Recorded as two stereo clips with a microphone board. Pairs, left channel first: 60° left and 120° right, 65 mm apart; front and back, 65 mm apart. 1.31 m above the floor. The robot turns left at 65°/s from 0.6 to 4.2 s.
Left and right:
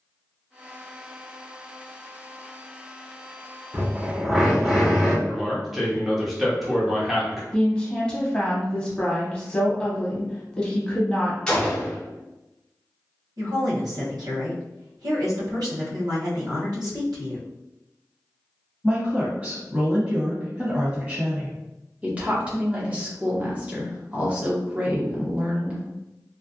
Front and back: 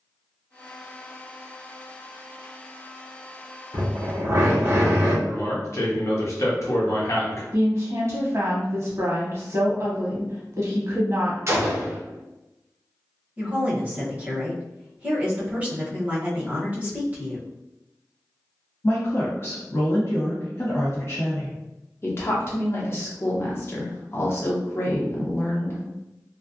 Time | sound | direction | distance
3.7 | a drill | 170° right | 0.7 m
5.2 | a man speaking | 35° right | 0.8 m
7.5 | a woman speaking | 135° left | 0.9 m
11.5 | a gunshot | 135° left | 0.6 m
13.4 | a woman speaking | 115° right | 1.1 m
18.8 | a woman speaking | 50° right | 1.3 m
22.0 | a woman speaking | 50° right | 0.8 m